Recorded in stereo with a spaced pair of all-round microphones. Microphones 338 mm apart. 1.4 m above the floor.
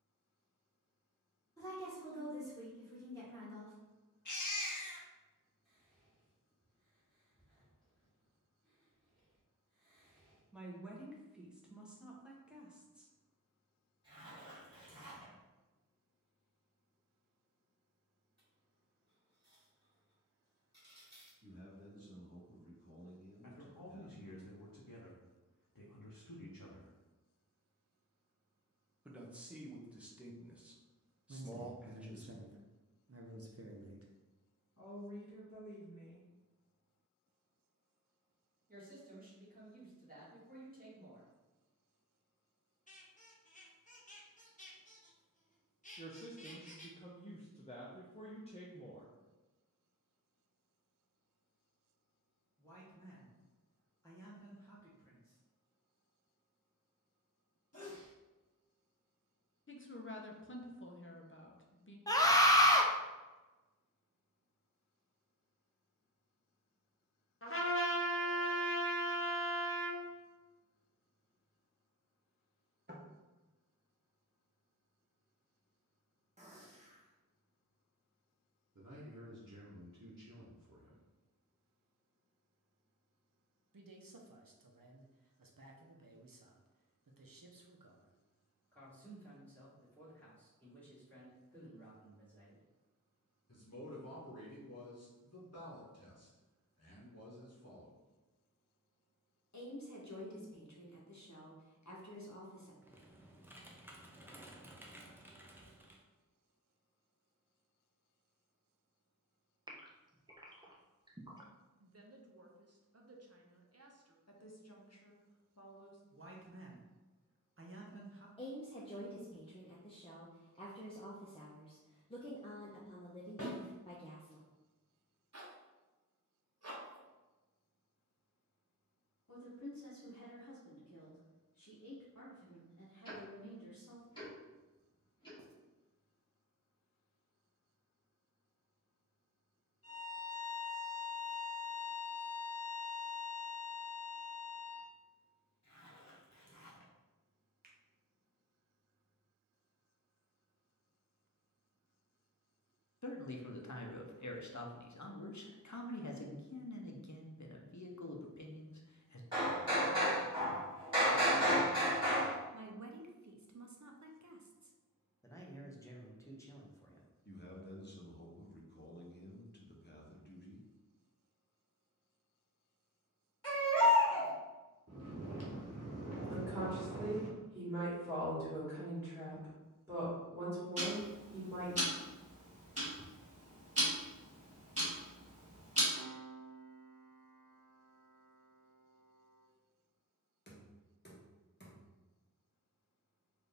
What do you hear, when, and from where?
1.6 s a woman speaking: 10° left (ahead or behind), 1.5 m
4.2 s a baby crying: 60° left (ahead or behind), 0.6 m
5.7 s whispering: centre (ahead or behind), 2.0 m
10.5 s a woman speaking: centre (ahead or behind), 0.9 m
14.0 s a zipper: 15° right (ahead or behind), 1.9 m
18.4 s a dropped coin: 30° right (ahead or behind), 1.4 m
21.4 s a man speaking: 45° right (ahead or behind), 1.9 m
23.4 s a man speaking: 70° left (ahead or behind), 0.6 m
29.1 s a man speaking: 5° right (ahead or behind), 0.7 m
31.3 s a man speaking: 45° right (ahead or behind), 0.7 m
34.8 s a woman speaking: 45° left (ahead or behind), 1.7 m
38.7 s a woman speaking: 25° right (ahead or behind), 1.6 m
42.9 s a squeak: 25° left (ahead or behind), 0.8 m
46.0 s a woman speaking: 20° left (ahead or behind), 0.5 m
52.6 s a man speaking: 10° left (ahead or behind), 0.9 m
57.7 s a sneeze: 45° left (ahead or behind), 1.2 m
59.7 s a woman speaking: 35° left (ahead or behind), 0.6 m
62.1 s a scream: 10° left (ahead or behind), 0.6 m
67.4 s a trumpet: 40° left (ahead or behind), 0.7 m
72.9 s knocking: 30° right (ahead or behind), 0.7 m
76.4 s a gunshot: 20° right (ahead or behind), 0.7 m
78.8 s a man speaking: 55° right (ahead or behind), 0.8 m
83.7 s a man speaking: 75° right (ahead or behind), 0.7 m
88.7 s a man speaking: 5° left (ahead or behind), 1.9 m
93.5 s a man speaking: 45° left (ahead or behind), 0.9 m
99.5 s a woman speaking: 55° left (ahead or behind), 1.0 m
102.8 s typing on a keyboard: 5° right (ahead or behind), 0.5 m
109.7 s a gasp: 15° right (ahead or behind), 0.6 m
111.8 s a woman speaking: 45° right (ahead or behind), 0.6 m
114.3 s a woman speaking: 50° left (ahead or behind), 0.7 m
116.1 s a man speaking: 40° right (ahead or behind), 0.7 m
118.4 s a woman speaking: 15° left (ahead or behind), 0.6 m
123.4 s a snare drum: 40° left (ahead or behind), 1.5 m
125.3 s a zipper: 45° right (ahead or behind), 0.8 m
129.3 s a woman speaking: 55° left (ahead or behind), 0.9 m
133.1 s ticking: 15° left (ahead or behind), 1.8 m
135.4 s writing: 80° right, 0.6 m
139.8 s a violin: 20° left (ahead or behind), 1.9 m
145.6 s a zipper: 55° left (ahead or behind), 0.9 m
147.6 s a finger snap: 25° right (ahead or behind), 0.7 m
153.0 s a man speaking: 55° left (ahead or behind), 0.6 m
159.3 s hammering: 15° right (ahead or behind), 1.9 m
162.5 s a woman speaking: 55° right (ahead or behind), 0.6 m
165.2 s a man speaking: 10° left (ahead or behind), 0.7 m
167.2 s a man speaking: 30° left (ahead or behind), 0.8 m
173.4 s a baby crying: 15° left (ahead or behind), 1.7 m
174.9 s snoring: 45° right (ahead or behind), 0.9 m
176.3 s a woman speaking: 5° right (ahead or behind), 1.9 m
180.8 s ticking: 20° right (ahead or behind), 1.5 m
186.0 s a piano: 70° right (ahead or behind), 0.6 m
190.5 s knocking: 30° left (ahead or behind), 1.0 m